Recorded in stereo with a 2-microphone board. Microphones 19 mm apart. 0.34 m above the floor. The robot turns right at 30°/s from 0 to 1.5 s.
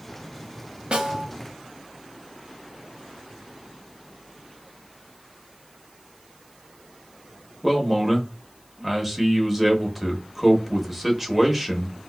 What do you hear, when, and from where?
0.9 s a snare drum: 65° right (ahead or behind), 0.7 m; by 1.3 s 55° right (ahead or behind), 0.7 m
7.6 s a man speaking: 10° right (ahead or behind), 0.9 m